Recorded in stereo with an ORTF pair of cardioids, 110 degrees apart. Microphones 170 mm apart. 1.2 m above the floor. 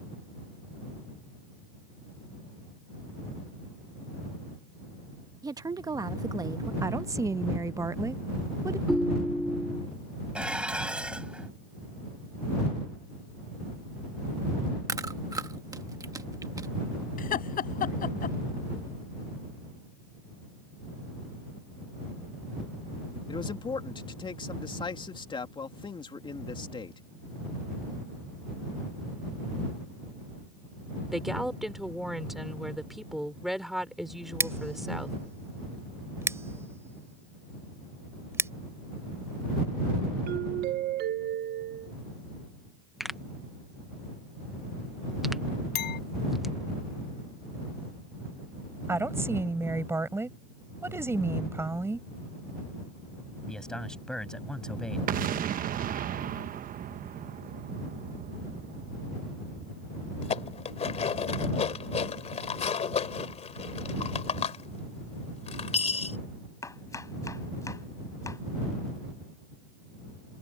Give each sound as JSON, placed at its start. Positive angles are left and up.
{"t": 5.4, "sound": "a woman speaking", "azimuth_deg": -20}
{"t": 6.8, "sound": "a woman speaking", "azimuth_deg": -15}
{"t": 8.9, "sound": "a ringtone", "azimuth_deg": 0}
{"t": 10.3, "sound": "dishes clattering", "azimuth_deg": -5}
{"t": 14.9, "sound": "chewing", "azimuth_deg": -20}
{"t": 17.2, "sound": "laughter", "azimuth_deg": 50}
{"t": 23.3, "sound": "a man speaking", "azimuth_deg": 30}
{"t": 31.1, "sound": "a woman speaking", "azimuth_deg": 0}
{"t": 34.4, "sound": "scissors", "azimuth_deg": -15}
{"t": 40.3, "sound": "a doorbell", "azimuth_deg": -70}
{"t": 43.0, "sound": "a pop", "azimuth_deg": 0}
{"t": 45.8, "sound": "a clink", "azimuth_deg": 65}
{"t": 48.9, "sound": "a woman speaking", "azimuth_deg": -15}
{"t": 53.5, "sound": "a man speaking", "azimuth_deg": 5}
{"t": 55.1, "sound": "an explosion", "azimuth_deg": -50}
{"t": 60.2, "sound": "dishes clattering", "azimuth_deg": 40}
{"t": 66.6, "sound": "chopping", "azimuth_deg": 20}